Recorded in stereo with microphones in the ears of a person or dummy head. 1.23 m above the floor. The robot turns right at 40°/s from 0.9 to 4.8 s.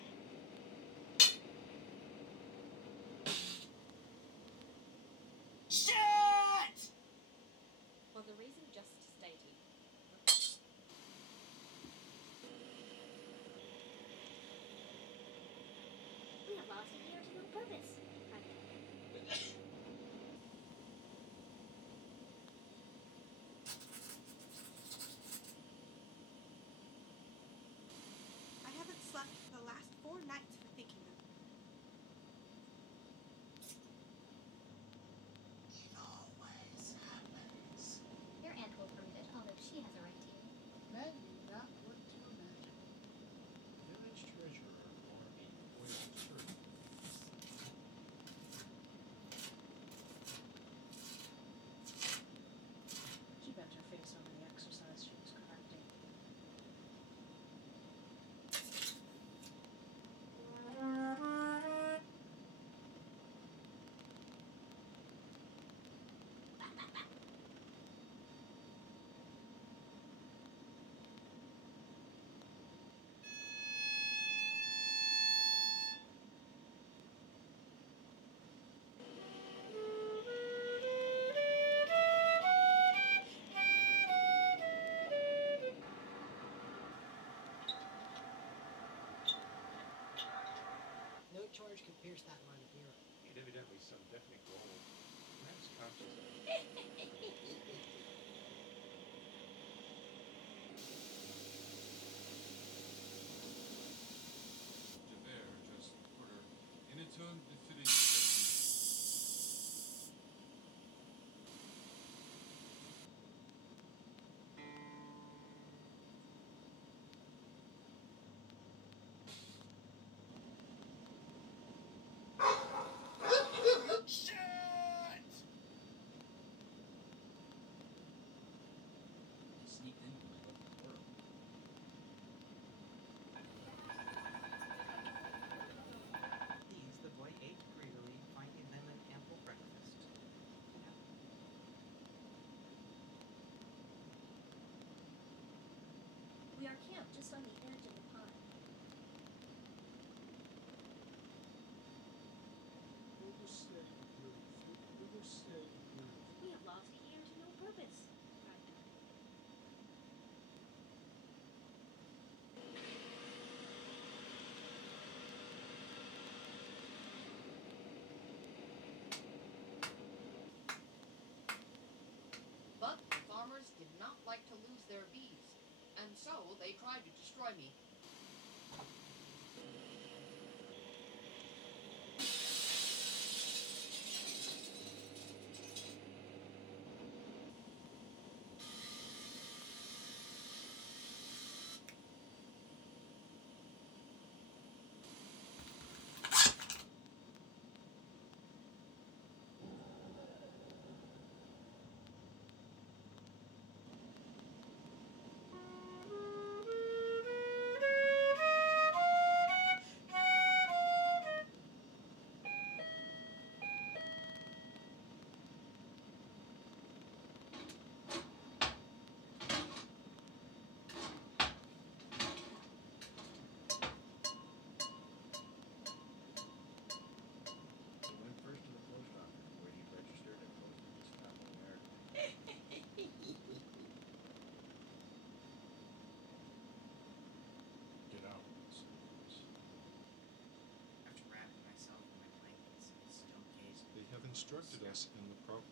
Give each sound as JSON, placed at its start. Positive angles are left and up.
{"t": 1.2, "sound": "hammering", "side_deg": 70, "distance_m": 0.7}
{"t": 3.3, "sound": "a snare drum", "side_deg": -40, "distance_m": 0.8}
{"t": 5.7, "sound": "a shout", "side_deg": 20, "distance_m": 0.6}
{"t": 8.1, "sound": "a woman speaking", "side_deg": -30, "distance_m": 0.5}
{"t": 10.3, "sound": "breaking glass", "side_deg": -50, "distance_m": 0.9}
{"t": 11.8, "sound": "a whoosh", "side_deg": 45, "distance_m": 0.6}
{"t": 16.5, "sound": "a woman speaking", "side_deg": 10, "distance_m": 1.0}
{"t": 19.1, "sound": "a sneeze", "side_deg": 35, "distance_m": 0.6}
{"t": 23.6, "sound": "writing", "side_deg": -50, "distance_m": 1.6}
{"t": 28.6, "sound": "a woman speaking", "side_deg": 0, "distance_m": 0.5}
{"t": 33.6, "sound": "a dropped coin", "side_deg": -20, "distance_m": 0.8}
{"t": 35.7, "sound": "whispering", "side_deg": -20, "distance_m": 1.2}
{"t": 38.4, "sound": "a woman speaking", "side_deg": 65, "distance_m": 0.7}
{"t": 40.8, "sound": "a woman speaking", "side_deg": 20, "distance_m": 0.7}
{"t": 43.8, "sound": "a man speaking", "side_deg": -80, "distance_m": 1.3}
{"t": 45.5, "sound": "tape being pulled", "side_deg": -20, "distance_m": 1.1}
{"t": 47.4, "sound": "tearing paper", "side_deg": -80, "distance_m": 1.2}
{"t": 53.4, "sound": "a woman speaking", "side_deg": -5, "distance_m": 0.8}
{"t": 58.5, "sound": "chewing", "side_deg": -60, "distance_m": 1.1}
{"t": 60.4, "sound": "a flute", "side_deg": -55, "distance_m": 1.0}
{"t": 66.6, "sound": "laughter", "side_deg": -30, "distance_m": 1.0}
{"t": 73.2, "sound": "a violin", "side_deg": -55, "distance_m": 1.6}
{"t": 79.2, "sound": "a flute", "side_deg": -40, "distance_m": 0.7}
{"t": 85.8, "sound": "a doorbell", "side_deg": -30, "distance_m": 1.1}
{"t": 91.3, "sound": "a man speaking", "side_deg": 10, "distance_m": 0.7}
{"t": 93.2, "sound": "a man speaking", "side_deg": 45, "distance_m": 0.9}
{"t": 96.5, "sound": "laughter", "side_deg": -10, "distance_m": 0.9}
{"t": 100.8, "sound": "a hiss", "side_deg": 5, "distance_m": 0.6}
{"t": 105.1, "sound": "a man speaking", "side_deg": -35, "distance_m": 1.8}
{"t": 107.8, "sound": "a hiss", "side_deg": -85, "distance_m": 1.1}
{"t": 114.6, "sound": "a guitar", "side_deg": -70, "distance_m": 1.6}
{"t": 119.3, "sound": "a snare drum", "side_deg": -40, "distance_m": 1.8}
{"t": 122.4, "sound": "a dog barking", "side_deg": 40, "distance_m": 1.2}
{"t": 124.1, "sound": "a shout", "side_deg": 45, "distance_m": 0.6}
{"t": 129.6, "sound": "a man speaking", "side_deg": -40, "distance_m": 1.6}
{"t": 133.3, "sound": "tapping", "side_deg": -45, "distance_m": 1.1}
{"t": 136.7, "sound": "a man speaking", "side_deg": -65, "distance_m": 0.9}
{"t": 146.6, "sound": "a woman speaking", "side_deg": -15, "distance_m": 0.8}
{"t": 153.2, "sound": "a man speaking", "side_deg": -80, "distance_m": 1.2}
{"t": 154.9, "sound": "a man speaking", "side_deg": -45, "distance_m": 0.9}
{"t": 156.4, "sound": "a woman speaking", "side_deg": 35, "distance_m": 0.6}
{"t": 162.8, "sound": "a blender", "side_deg": 35, "distance_m": 1.1}
{"t": 169.1, "sound": "a clap", "side_deg": 5, "distance_m": 0.9}
{"t": 172.8, "sound": "a woman speaking", "side_deg": -30, "distance_m": 1.4}
{"t": 178.7, "sound": "a sliding door", "side_deg": -35, "distance_m": 1.9}
{"t": 182.2, "sound": "breaking glass", "side_deg": -25, "distance_m": 1.1}
{"t": 188.6, "sound": "sawing", "side_deg": 0, "distance_m": 1.0}
{"t": 191.9, "sound": "a finger snap", "side_deg": -60, "distance_m": 0.5}
{"t": 195.6, "sound": "a zipper", "side_deg": 55, "distance_m": 0.7}
{"t": 199.6, "sound": "an explosion", "side_deg": -35, "distance_m": 1.0}
{"t": 205.5, "sound": "a flute", "side_deg": -35, "distance_m": 1.1}
{"t": 212.4, "sound": "a chime", "side_deg": -40, "distance_m": 1.7}
{"t": 217.5, "sound": "a drawer", "side_deg": 0, "distance_m": 0.9}
{"t": 223.7, "sound": "dishes clattering", "side_deg": 10, "distance_m": 0.7}
{"t": 228.1, "sound": "a man speaking", "side_deg": 40, "distance_m": 0.7}
{"t": 232.1, "sound": "laughter", "side_deg": -70, "distance_m": 0.5}
{"t": 238.1, "sound": "a man speaking", "side_deg": -45, "distance_m": 0.6}
{"t": 241.1, "sound": "a man speaking", "side_deg": -60, "distance_m": 1.5}
{"t": 243.9, "sound": "a man speaking", "side_deg": -80, "distance_m": 0.6}